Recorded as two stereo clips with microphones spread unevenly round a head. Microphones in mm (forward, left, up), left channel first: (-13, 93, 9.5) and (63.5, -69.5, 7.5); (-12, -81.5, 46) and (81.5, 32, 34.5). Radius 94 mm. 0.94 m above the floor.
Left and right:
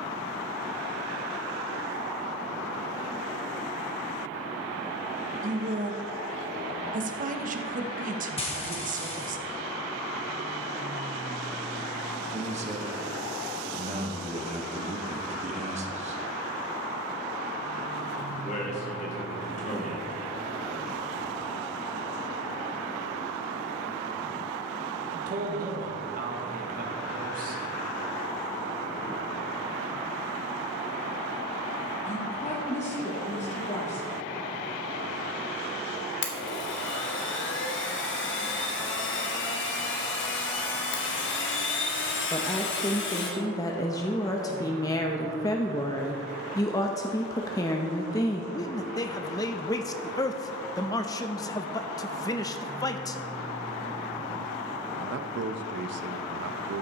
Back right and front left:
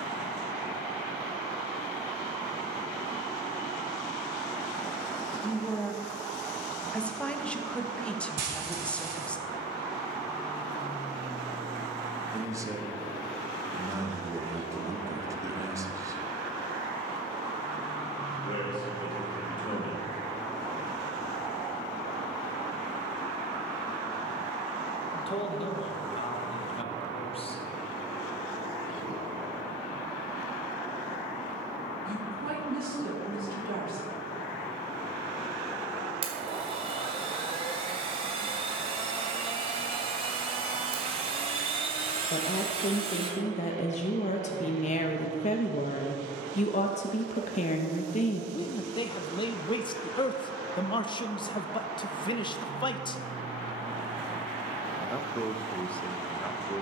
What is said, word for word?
You were as fine as you could be to me under the circumstances. And he said, now you will have to move them to the asses. Where is the plutonium? I told no one about the house. You quite misled Mister Darcy. But I've been thinking that as you are to be married in February, you ought to be preparing the thing. They have laid waste the earth. The Martians have but to finish the fight. Not both, Jason. Not both.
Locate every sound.
5.4 s a woman speaking: 45° right, 1.0 m
8.4 s frying: 60° left, 2 m
12.3 s a man speaking: 15° right, 1.3 m
18.4 s a man speaking: 170° left, 2 m
25.1 s a man speaking: 90° right, 1.3 m
32.0 s a woman speaking: 65° left, 2.5 m
36.2 s a blender: 105° left, 1.4 m
42.3 s a woman speaking: 175° right, 0.6 m
48.5 s a man speaking: straight behind, 0.5 m
55.0 s a man speaking: 45° right, 0.6 m